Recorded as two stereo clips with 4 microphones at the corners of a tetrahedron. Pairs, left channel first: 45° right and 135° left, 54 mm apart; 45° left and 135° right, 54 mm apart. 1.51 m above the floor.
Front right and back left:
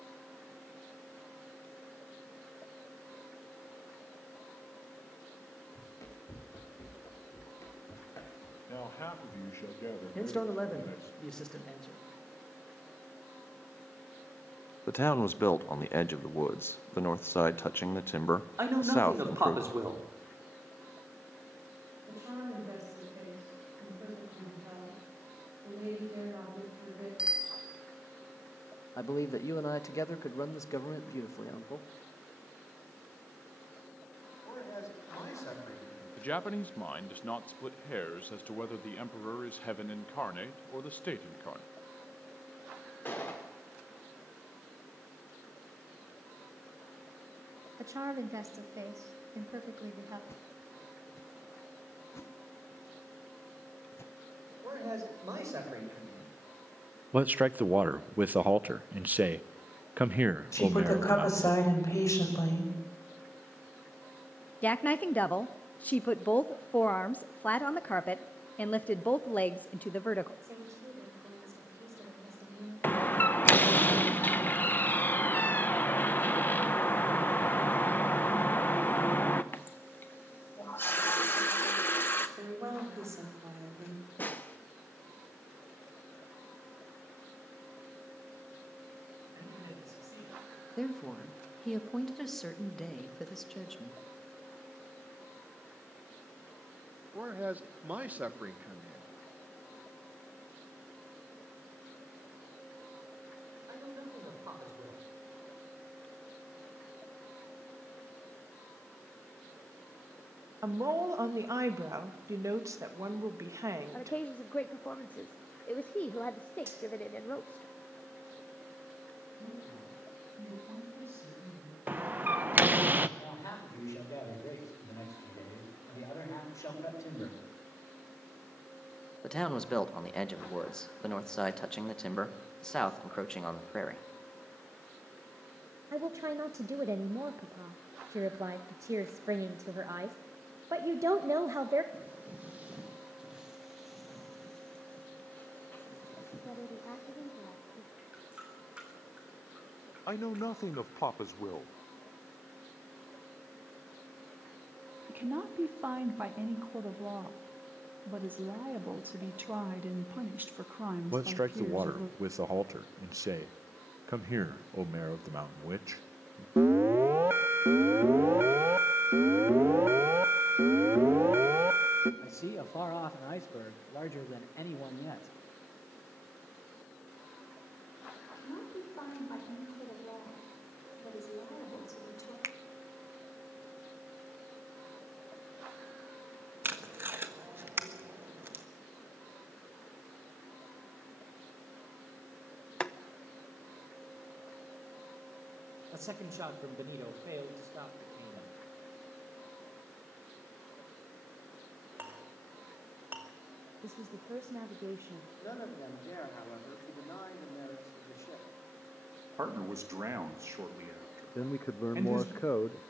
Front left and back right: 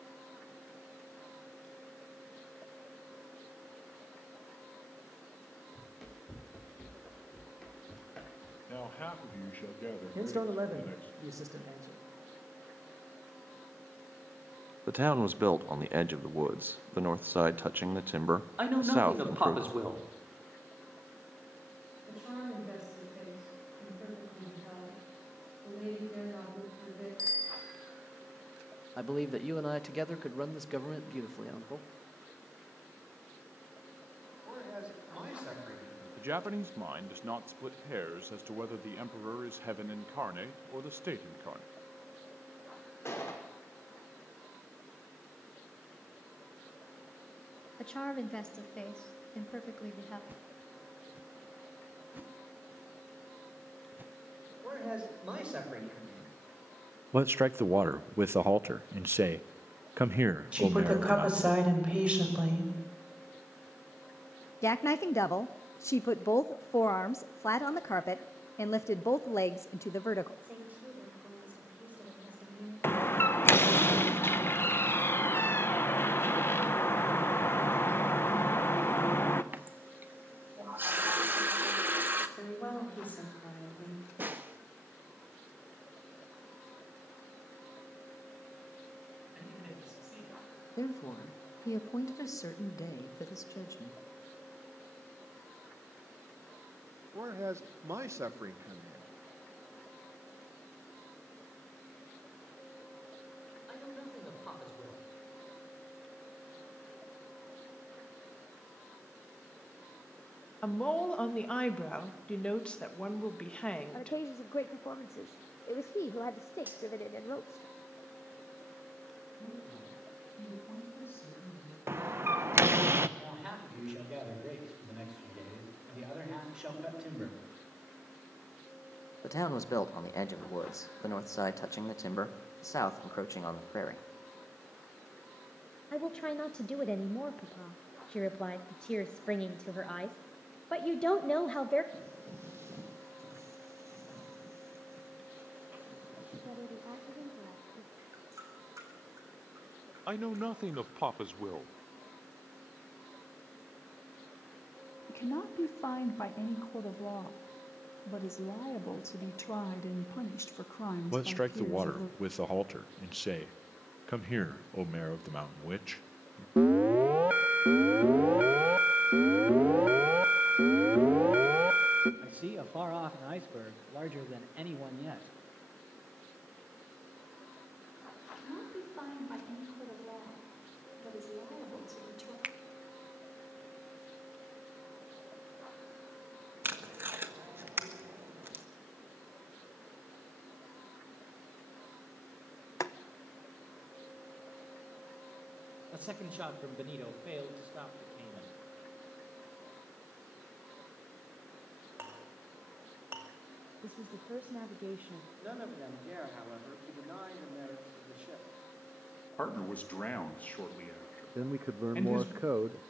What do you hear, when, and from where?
5.8 s running footsteps: 45° right, 4.5 m; by 9.5 s 25° right, 3.5 m
8.7 s a man speaking: 15° right, 2 m
10.2 s a man speaking: 125° right, 3 m
14.9 s a man speaking: 85° right, 0.7 m
18.6 s a man speaking: 165° left, 3.5 m
22.1 s a woman speaking: 150° left, 8 m
27.2 s a bicycle bell: 150° right, 3.5 m
29.0 s a man speaking: 40° right, 1.3 m
34.4 s a man speaking: 65° right, 7.5 m
36.2 s a man speaking: 100° right, 0.8 m
43.0 s a gunshot: 5° left, 5 m
47.8 s a woman speaking: 120° left, 2 m
50.3 s a whoosh: 80° right, 0.6 m
54.6 s a man speaking: 155° left, 6.5 m
57.1 s a man speaking: 170° right, 0.7 m
60.5 s a woman speaking: 65° right, 6.5 m
64.6 s a woman speaking: 15° left, 0.7 m
70.4 s a woman speaking: 165° left, 5.5 m
72.8 s a door slam: 5° left, 0.9 m
79.5 s a running tap: 90° right, 1.5 m
82.4 s a woman speaking: 105° left, 4.5 m
84.2 s a snare drum: 90° right, 1.2 m
89.3 s a man speaking: 150° left, 9.5 m
90.8 s a woman speaking: 40° left, 1.9 m
97.1 s a man speaking: 165° right, 1.4 m
103.7 s a man speaking: 135° left, 6 m
110.6 s a woman speaking: 115° left, 2 m
113.9 s a woman speaking: 15° left, 0.7 m
116.7 s cutlery clinking: 175° left, 2.5 m
119.4 s a woman speaking: 90° left, 9 m
121.9 s a door slam: 170° right, 0.9 m
123.2 s a man speaking: 60° right, 7 m
129.2 s a man speaking: 30° left, 1.5 m
135.9 s a woman speaking: 120° left, 1.2 m
141.9 s footsteps: 175° right, 4 m; by 147.3 s 65° right, 4 m
146.4 s a woman speaking: 110° right, 1.9 m
148.0 s a running tap: 155° right, 7 m
150.1 s a man speaking: 65° right, 0.5 m
155.1 s a woman speaking: 80° left, 1.3 m
161.1 s a man speaking: 135° left, 0.9 m
166.6 s an alarm: 170° left, 1.1 m
172.2 s a man speaking: 70° right, 1.4 m
178.3 s a woman speaking: 45° right, 5.5 m
182.4 s a finger snap: 160° left, 0.8 m
186.6 s tape being pulled: straight behind, 1.4 m
192.8 s boiling: 25° left, 1.0 m
195.9 s a man speaking: 160° left, 2.5 m
202.0 s a clink: 175° right, 2.5 m
203.8 s a woman speaking: 170° left, 1.0 m
205.4 s a man speaking: 65° right, 3.5 m
209.4 s a man speaking: 105° left, 2.5 m
211.3 s a man speaking: 90° right, 0.6 m